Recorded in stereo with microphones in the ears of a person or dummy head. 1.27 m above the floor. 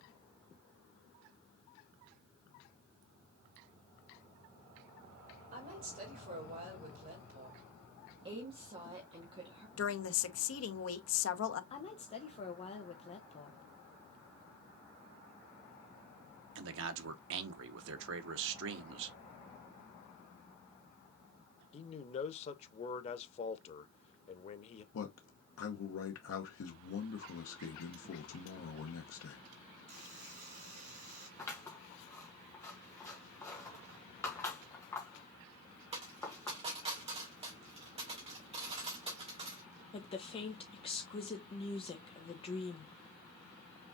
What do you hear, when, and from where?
5.5 s a woman speaking: 40° right (ahead or behind), 3.5 m
8.2 s a woman speaking: 20° right (ahead or behind), 1.6 m
9.8 s a woman speaking: 85° left, 0.9 m
11.7 s a woman speaking: 35° left (ahead or behind), 0.8 m
16.6 s a man speaking: 75° right (ahead or behind), 0.9 m
21.7 s a man speaking: 35° left (ahead or behind), 0.8 m
24.9 s a man speaking: 85° left, 0.8 m
29.9 s a buzzer: 50° right (ahead or behind), 3 m
31.4 s scissors: 20° left (ahead or behind), 1.8 m
35.9 s a dropped coin: 25° right (ahead or behind), 1.9 m
39.9 s a woman speaking: 35° left (ahead or behind), 1.2 m